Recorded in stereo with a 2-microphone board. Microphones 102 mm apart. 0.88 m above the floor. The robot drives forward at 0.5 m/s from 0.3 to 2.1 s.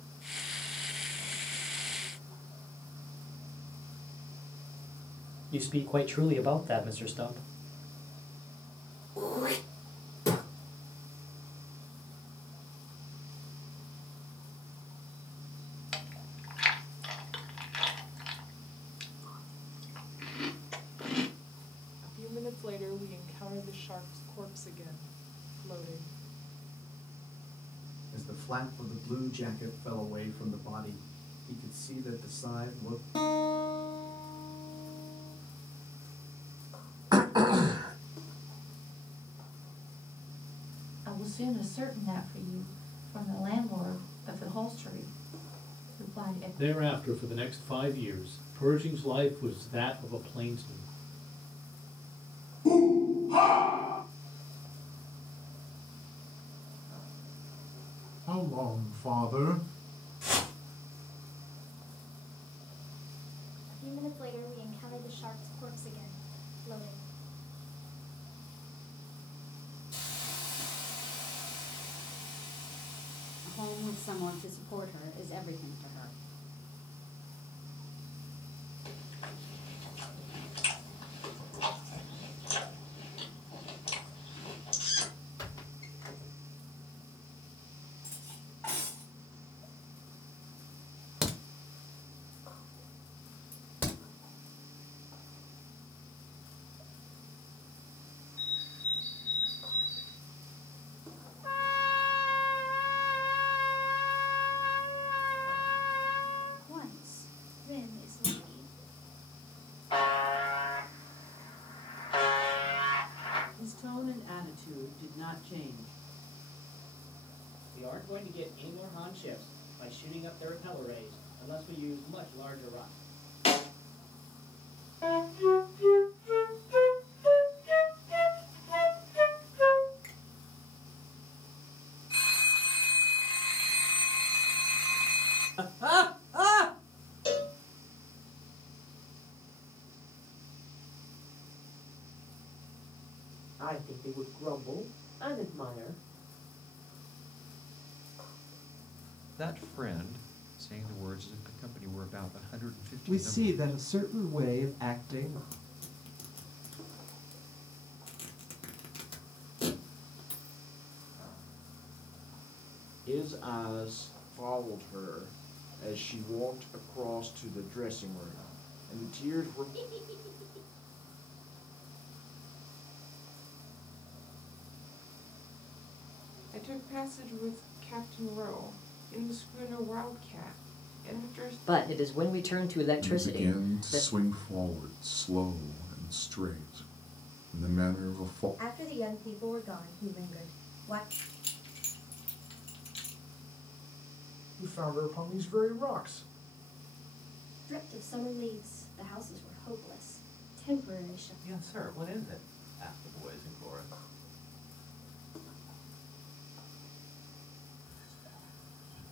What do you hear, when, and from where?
5.5 s a man speaking: 20° right (ahead or behind), 0.8 m
9.2 s throat clearing: 35° left (ahead or behind), 0.9 m
15.9 s chewing: 5° left (ahead or behind), 0.7 m
22.0 s a woman speaking: 5° left (ahead or behind), 0.7 m
28.1 s a man speaking: 45° left (ahead or behind), 1.5 m
33.1 s a guitar: 50° left (ahead or behind), 0.8 m
37.1 s throat clearing: 45° right (ahead or behind), 0.6 m
41.0 s a woman speaking: 5° right (ahead or behind), 1.8 m
46.6 s a man speaking: 20° right (ahead or behind), 1.0 m
52.6 s a shout: 60° left (ahead or behind), 1.3 m
58.3 s a man speaking: 25° right (ahead or behind), 0.9 m
60.2 s a whoosh: 5° right (ahead or behind), 1.4 m
63.7 s a woman speaking: 15° left (ahead or behind), 1.4 m
69.9 s a hiss: 45° left (ahead or behind), 1.7 m
73.5 s a woman speaking: 60° left (ahead or behind), 0.7 m
78.8 s chewing: 75° left (ahead or behind), 1.6 m
85.4 s a squeak: 35° left (ahead or behind), 1.0 m
88.0 s cutlery clinking: 25° left (ahead or behind), 1.9 m
91.2 s a crack: 5° right (ahead or behind), 0.9 m
93.5 s a crack: 20° left (ahead or behind), 1.8 m
98.4 s a bird: 20° left (ahead or behind), 0.6 m
101.4 s a trumpet: 25° right (ahead or behind), 1.5 m
106.7 s a woman speaking: 75° left (ahead or behind), 1.3 m
108.2 s a clunk: 75° left (ahead or behind), 1.2 m
109.9 s a buzzer: 55° left (ahead or behind), 0.9 m
113.6 s a woman speaking: 65° left (ahead or behind), 1.3 m
117.7 s a man speaking: 75° left (ahead or behind), 1.4 m
123.5 s a snare drum: 75° left (ahead or behind), 0.5 m
125.0 s a flute: 15° left (ahead or behind), 1.0 m
130.0 s a finger snap: 40° left (ahead or behind), 1.1 m
132.1 s a phone ringing: 60° left (ahead or behind), 1.2 m
135.6 s a scream: 25° right (ahead or behind), 0.8 m
137.2 s a cowbell: 55° left (ahead or behind), 1.6 m
143.6 s a woman speaking: 35° left (ahead or behind), 1.5 m
149.4 s a man speaking: centre (ahead or behind), 0.5 m
153.1 s a man speaking: 35° right (ahead or behind), 0.7 m
155.5 s tearing paper: 65° left (ahead or behind), 0.7 m
160.3 s a dropped coin: 55° left (ahead or behind), 1.1 m
163.1 s a man speaking: 15° left (ahead or behind), 0.5 m
169.7 s a giggle: 65° left (ahead or behind), 1.2 m
176.5 s a woman speaking: 5° left (ahead or behind), 0.8 m
181.7 s a man speaking: 35° left (ahead or behind), 0.6 m
183.0 s a man speaking: 40° right (ahead or behind), 0.7 m
188.6 s a woman speaking: 30° left (ahead or behind), 1.1 m
191.1 s keys jangling: 65° left (ahead or behind), 1.0 m
194.6 s a man speaking: 10° right (ahead or behind), 0.9 m
197.7 s a woman speaking: 30° left (ahead or behind), 1.4 m
201.4 s a man speaking: 15° right (ahead or behind), 0.9 m
207.9 s whispering: 15° left (ahead or behind), 2 m